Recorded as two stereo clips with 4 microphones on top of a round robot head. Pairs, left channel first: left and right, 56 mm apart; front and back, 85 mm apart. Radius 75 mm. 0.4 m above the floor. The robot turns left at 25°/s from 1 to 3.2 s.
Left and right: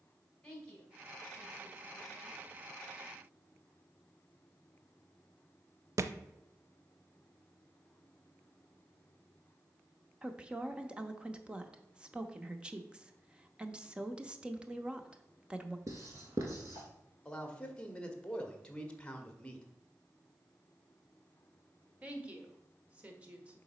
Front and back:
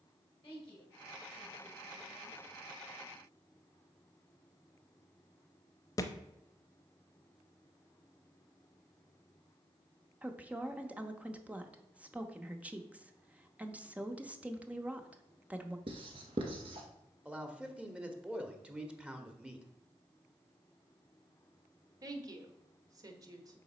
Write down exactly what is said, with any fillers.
Thank you. Her pure and eloquent blood spoke in her cheeks, and so distinctly wrought that one Allow fifteen minutes boiling to each pound of meat. Thank you, said Jutes.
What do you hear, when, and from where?
0.4 s a woman speaking: 15° left, 4 m; by 2.4 s 20° right, 4 m
6.0 s a thud: 55° right, 0.5 m
10.2 s a woman speaking: 135° right, 0.8 m
15.9 s writing: 140° right, 1.0 m
17.2 s a man speaking: 130° left, 1.2 m
22.0 s a woman speaking: 150° right, 1.3 m